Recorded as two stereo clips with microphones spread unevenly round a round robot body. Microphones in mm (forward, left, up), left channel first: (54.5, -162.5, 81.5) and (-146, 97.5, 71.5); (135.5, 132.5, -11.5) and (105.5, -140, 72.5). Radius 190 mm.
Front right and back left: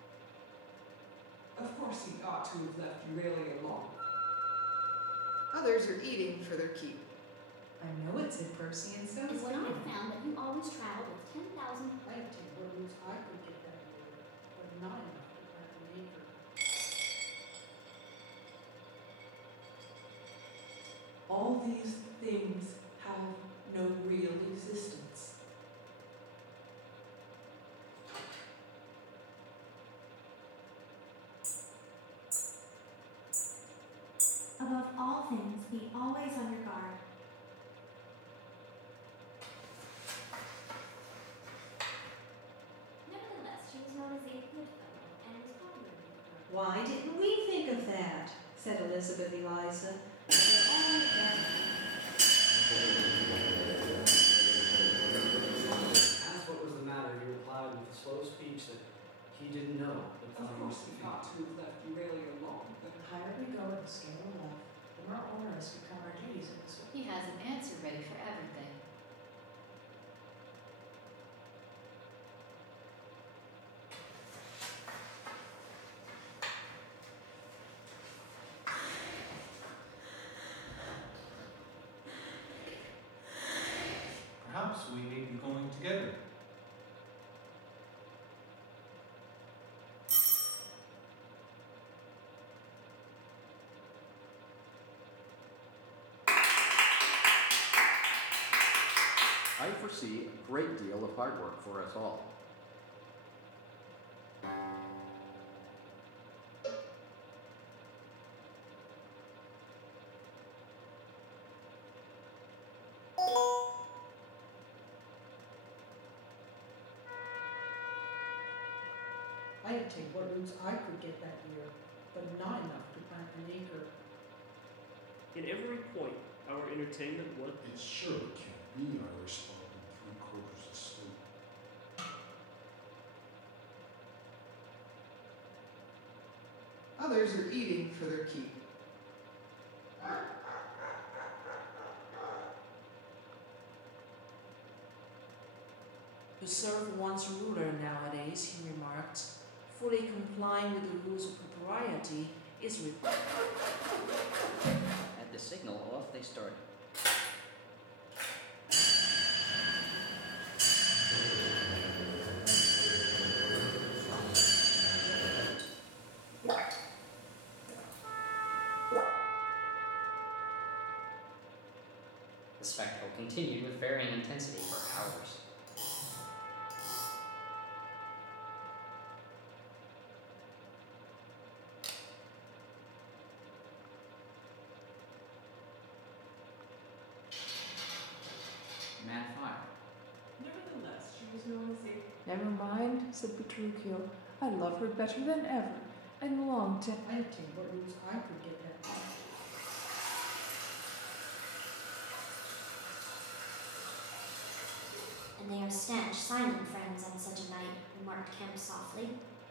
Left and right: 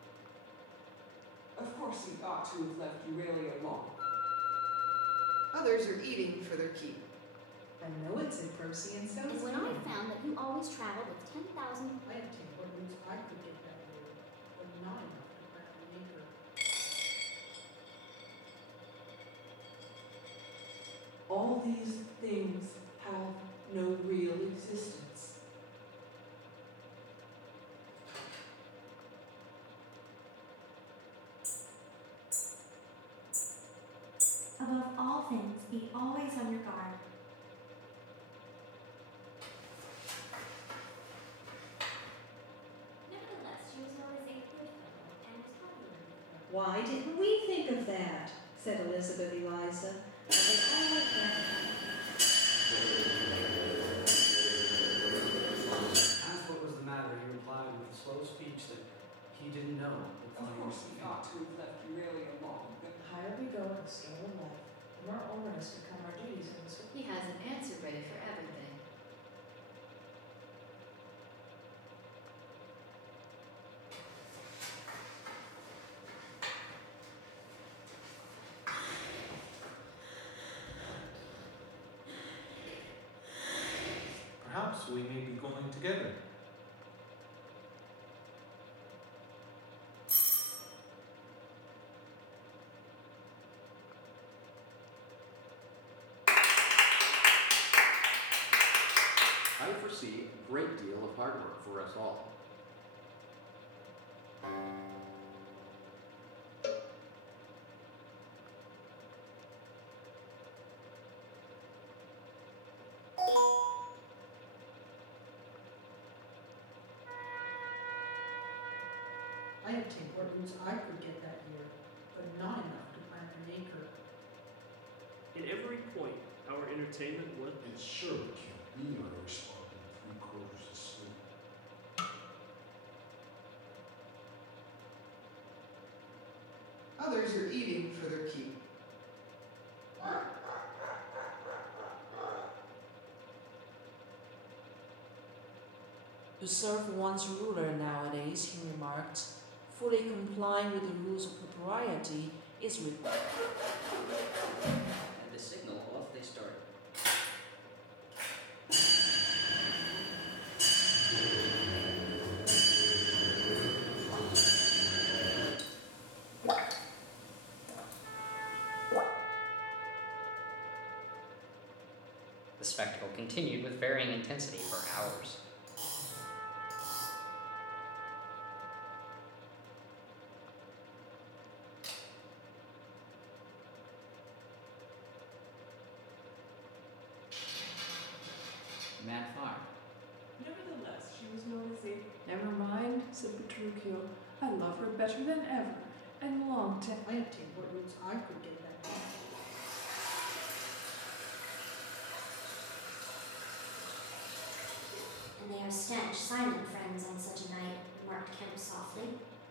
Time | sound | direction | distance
1.6 | a woman speaking | 135° left | 1.9 m
4.0 | a flute | 160° left | 1.1 m
5.5 | a woman speaking | 85° right | 0.7 m
7.8 | a woman speaking | 155° left | 1.7 m
9.3 | a woman speaking | 10° left | 0.6 m
12.1 | a woman speaking | 155° right | 2 m
16.6 | a dropped coin | 100° left | 0.5 m
21.3 | a woman speaking | 175° left | 1.6 m
27.9 | a microwave | 160° right | 2 m
31.4 | hammering | 165° right | 1.5 m
34.6 | a woman speaking | 70° right | 1.1 m
39.4 | footsteps | 125° right | 0.7 m
43.1 | a woman speaking | 160° right | 1.8 m
46.5 | a woman speaking | 125° left | 1.4 m
50.3 | a bell | 175° right | 0.8 m
56.2 | a man speaking | 125° right | 1.7 m
60.4 | a woman speaking | 140° left | 2 m
63.0 | a woman speaking | straight behind | 1.7 m
66.9 | a woman speaking | 175° right | 1.6 m
73.9 | footsteps | 150° right | 0.9 m
78.7 | whispering | 150° right | 1.8 m
84.4 | a man speaking | 45° left | 1.3 m
90.1 | a doorbell | 150° left | 1.0 m
96.3 | a clap | 45° left | 1.2 m
99.6 | a man speaking | 125° right | 0.5 m
104.4 | a guitar | 110° right | 1.1 m
106.6 | a cowbell | 25° left | 0.6 m
113.2 | an alarm | 130° right | 1.0 m
117.0 | a trumpet | 105° right | 1.0 m
119.6 | a woman speaking | 120° right | 1.3 m
125.3 | a man speaking | 85° right | 0.6 m
127.6 | a man speaking | 170° left | 1.7 m
132.0 | a snare drum | 45° left | 0.6 m
137.0 | a woman speaking | 110° right | 2 m
140.0 | laughter | 10° right | 0.7 m
146.4 | a woman speaking | 10° right | 0.6 m
153.0 | scissors | 165° left | 0.8 m
155.2 | a man speaking | 140° right | 0.6 m
156.9 | crushing | 130° right | 1.9 m
158.7 | a bell | 165° left | 2 m
165.6 | a pop | 75° left | 0.9 m
168.0 | a trumpet | 55° left | 1.1 m
172.6 | a man speaking | 25° left | 0.7 m
174.6 | cutlery clinking | 120° right | 1.1 m
176.1 | a trumpet | 125° left | 1.2 m
181.8 | a camera shutter | 165° right | 0.6 m
187.3 | dripping | 125° right | 1.8 m
189.0 | a man speaking | 20° right | 0.9 m
190.4 | a woman speaking | 85° left | 1.4 m
192.3 | a woman speaking | 125° right | 0.6 m
197.1 | a woman speaking | 80° left | 1.0 m
198.8 | a toilet flushing | 155° left | 2 m
205.4 | a woman speaking | 155° right | 1.5 m